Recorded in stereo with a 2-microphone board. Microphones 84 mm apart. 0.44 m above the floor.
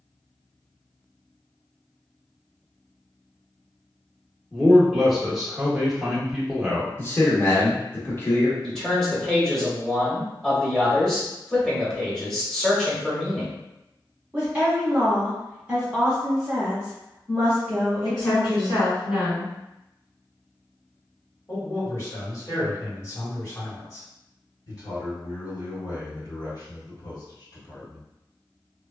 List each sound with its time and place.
4.5 s a man speaking: 5° right (ahead or behind), 0.9 m
7.0 s a man speaking: 30° left (ahead or behind), 0.9 m
8.6 s a man speaking: 10° left (ahead or behind), 1.1 m
14.3 s a woman speaking: 15° right (ahead or behind), 1.4 m
18.0 s a woman speaking: 55° left (ahead or behind), 1.6 m
21.5 s a man speaking: 25° left (ahead or behind), 1.6 m
24.7 s a man speaking: 50° left (ahead or behind), 1.5 m